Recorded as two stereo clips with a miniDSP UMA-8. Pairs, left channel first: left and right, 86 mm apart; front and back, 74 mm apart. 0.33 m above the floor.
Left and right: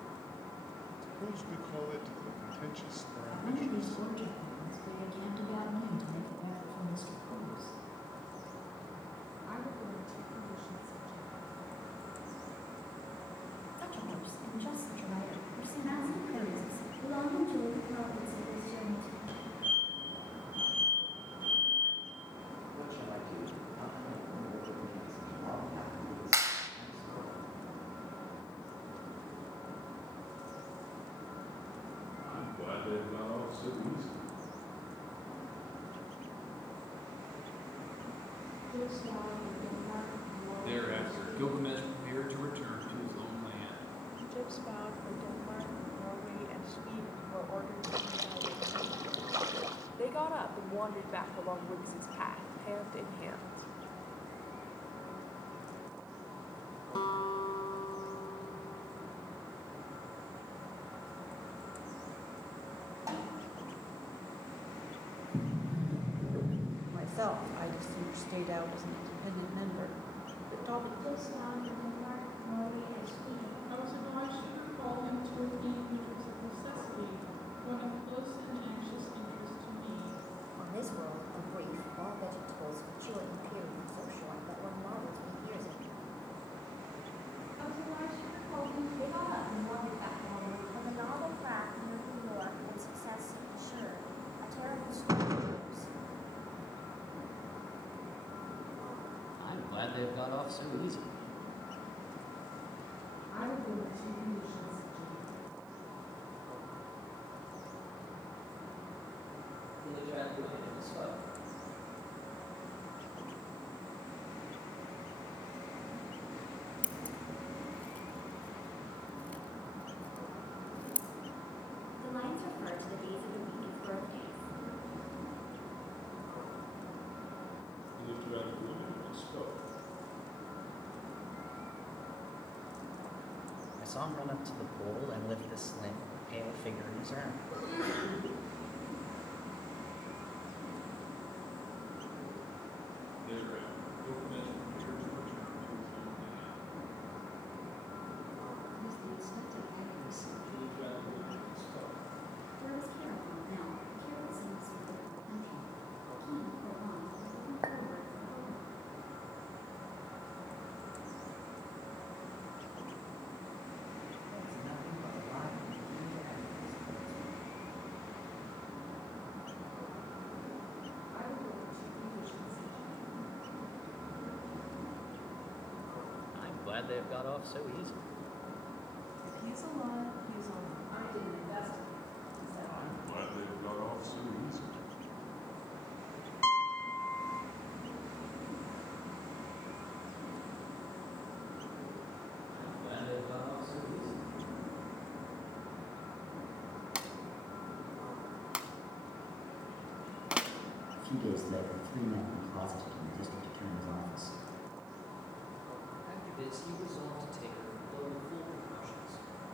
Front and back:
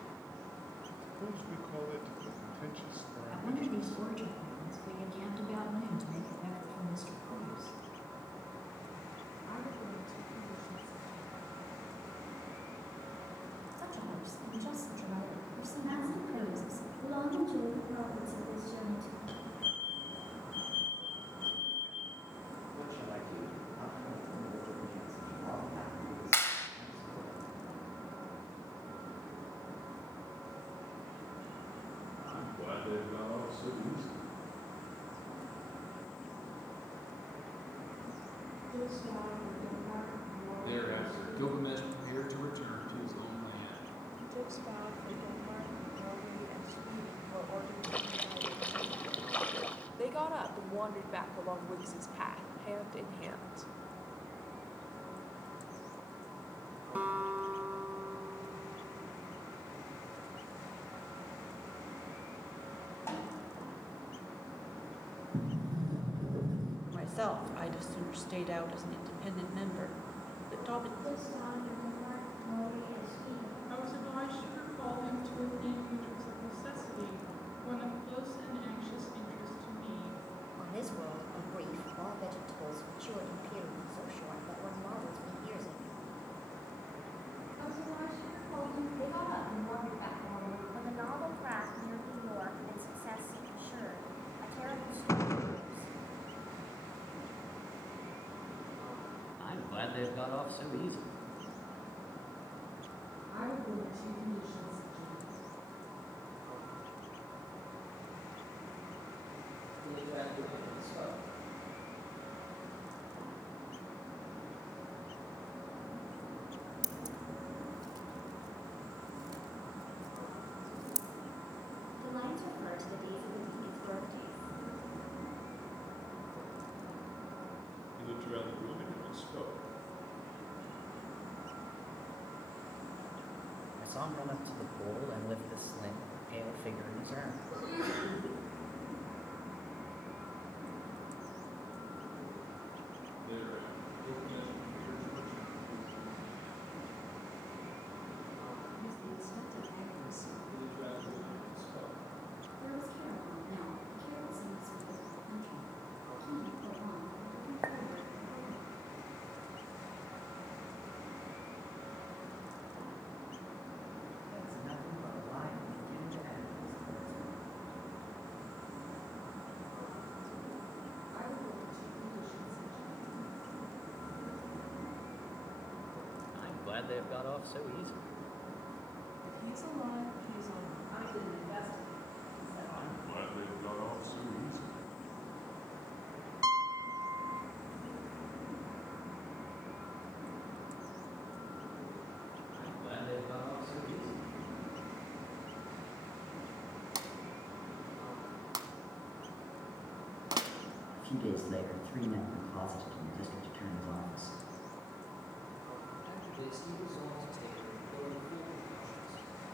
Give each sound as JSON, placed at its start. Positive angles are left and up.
{"t": 1.0, "sound": "a man speaking", "azimuth_deg": 170, "distance_m": 0.8}
{"t": 3.3, "sound": "a woman speaking", "azimuth_deg": 95, "distance_m": 3.0}
{"t": 9.5, "sound": "a woman speaking", "azimuth_deg": -10, "distance_m": 3.0}
{"t": 13.8, "sound": "a woman speaking", "azimuth_deg": 155, "distance_m": 2.0}
{"t": 15.8, "sound": "a woman speaking", "azimuth_deg": 155, "distance_m": 6.0}
{"t": 19.3, "sound": "a fire alarm", "azimuth_deg": -55, "distance_m": 2.5}
{"t": 22.8, "sound": "a man speaking", "azimuth_deg": -145, "distance_m": 8.5}
{"t": 26.3, "sound": "a clap", "azimuth_deg": -50, "distance_m": 1.0}
{"t": 32.2, "sound": "a man speaking", "azimuth_deg": 150, "distance_m": 5.0}
{"t": 38.7, "sound": "a woman speaking", "azimuth_deg": -145, "distance_m": 5.5}
{"t": 40.6, "sound": "a man speaking", "azimuth_deg": -25, "distance_m": 2.5}
{"t": 44.3, "sound": "a woman speaking", "azimuth_deg": 165, "distance_m": 1.4}
{"t": 47.8, "sound": "a splash", "azimuth_deg": -65, "distance_m": 0.6}
{"t": 50.0, "sound": "a woman speaking", "azimuth_deg": 105, "distance_m": 0.9}
{"t": 57.0, "sound": "a guitar", "azimuth_deg": 110, "distance_m": 0.6}
{"t": 63.1, "sound": "a snare drum", "azimuth_deg": -50, "distance_m": 2.5}
{"t": 65.3, "sound": "a sliding door", "azimuth_deg": -170, "distance_m": 2.5}
{"t": 66.9, "sound": "a woman speaking", "azimuth_deg": -95, "distance_m": 1.5}
{"t": 71.0, "sound": "a woman speaking", "azimuth_deg": -140, "distance_m": 7.5}
{"t": 73.7, "sound": "a woman speaking", "azimuth_deg": -85, "distance_m": 4.0}
{"t": 80.6, "sound": "a woman speaking", "azimuth_deg": -110, "distance_m": 1.4}
{"t": 87.6, "sound": "a woman speaking", "azimuth_deg": -165, "distance_m": 9.0}
{"t": 89.0, "sound": "a woman speaking", "azimuth_deg": -45, "distance_m": 4.0}
{"t": 90.7, "sound": "a woman speaking", "azimuth_deg": -125, "distance_m": 1.9}
{"t": 95.1, "sound": "a gunshot", "azimuth_deg": -45, "distance_m": 0.8}
{"t": 99.4, "sound": "a man speaking", "azimuth_deg": 60, "distance_m": 1.9}
{"t": 103.3, "sound": "a woman speaking", "azimuth_deg": 145, "distance_m": 5.0}
{"t": 109.8, "sound": "a man speaking", "azimuth_deg": -155, "distance_m": 6.5}
{"t": 116.8, "sound": "scissors", "azimuth_deg": 160, "distance_m": 0.6}
{"t": 122.0, "sound": "a woman speaking", "azimuth_deg": 155, "distance_m": 4.0}
{"t": 128.0, "sound": "a man speaking", "azimuth_deg": 95, "distance_m": 4.0}
{"t": 133.8, "sound": "a man speaking", "azimuth_deg": 155, "distance_m": 1.5}
{"t": 137.5, "sound": "a sneeze", "azimuth_deg": 145, "distance_m": 7.0}
{"t": 143.2, "sound": "a man speaking", "azimuth_deg": 165, "distance_m": 9.0}
{"t": 148.8, "sound": "a man speaking", "azimuth_deg": -55, "distance_m": 3.5}
{"t": 150.5, "sound": "a man speaking", "azimuth_deg": 125, "distance_m": 7.0}
{"t": 152.5, "sound": "a woman speaking", "azimuth_deg": 145, "distance_m": 5.0}
{"t": 157.6, "sound": "a clink", "azimuth_deg": -130, "distance_m": 0.7}
{"t": 164.3, "sound": "a man speaking", "azimuth_deg": -130, "distance_m": 5.0}
{"t": 171.1, "sound": "a woman speaking", "azimuth_deg": 155, "distance_m": 7.5}
{"t": 176.3, "sound": "a man speaking", "azimuth_deg": 35, "distance_m": 0.9}
{"t": 179.2, "sound": "a woman speaking", "azimuth_deg": -145, "distance_m": 2.5}
{"t": 180.9, "sound": "a woman speaking", "azimuth_deg": -135, "distance_m": 9.5}
{"t": 182.7, "sound": "a man speaking", "azimuth_deg": 45, "distance_m": 2.0}
{"t": 186.4, "sound": "a piano", "azimuth_deg": 150, "distance_m": 0.6}
{"t": 192.5, "sound": "a man speaking", "azimuth_deg": -80, "distance_m": 3.5}
{"t": 196.9, "sound": "a drawer", "azimuth_deg": -170, "distance_m": 0.9}
{"t": 201.0, "sound": "a man speaking", "azimuth_deg": -75, "distance_m": 5.0}
{"t": 206.0, "sound": "a man speaking", "azimuth_deg": 5, "distance_m": 4.0}